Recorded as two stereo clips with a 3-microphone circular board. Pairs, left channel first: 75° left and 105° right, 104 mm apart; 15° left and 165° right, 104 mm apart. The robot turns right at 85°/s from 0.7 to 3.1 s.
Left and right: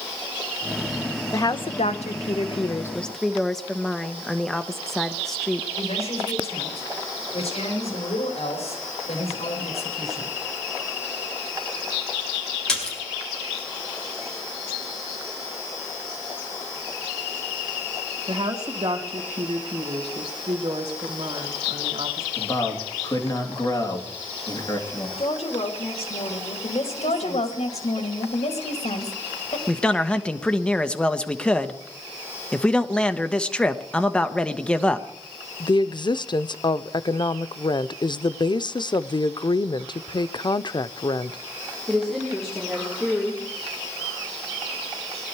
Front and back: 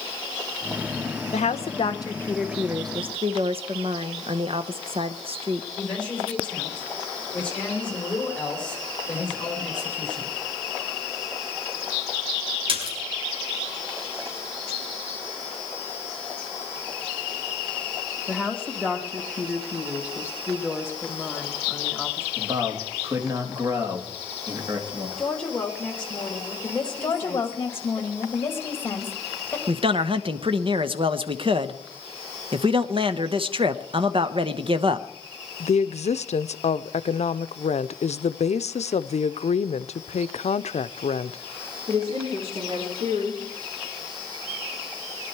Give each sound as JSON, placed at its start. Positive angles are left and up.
{"t": 1.3, "sound": "a woman speaking", "azimuth_deg": 10, "distance_m": 0.9}
{"t": 5.8, "sound": "a man speaking", "azimuth_deg": 95, "distance_m": 5.0}
{"t": 12.7, "sound": "a splash", "azimuth_deg": 160, "distance_m": 5.0}
{"t": 18.3, "sound": "a woman speaking", "azimuth_deg": -90, "distance_m": 2.0}
{"t": 22.4, "sound": "a man speaking", "azimuth_deg": 135, "distance_m": 3.0}
{"t": 25.2, "sound": "a woman speaking", "azimuth_deg": 95, "distance_m": 3.0}
{"t": 27.0, "sound": "a woman speaking", "azimuth_deg": 85, "distance_m": 2.5}
{"t": 29.7, "sound": "a man speaking", "azimuth_deg": 155, "distance_m": 1.0}
{"t": 35.6, "sound": "a woman speaking", "azimuth_deg": 25, "distance_m": 0.5}
{"t": 41.9, "sound": "a woman speaking", "azimuth_deg": 165, "distance_m": 4.5}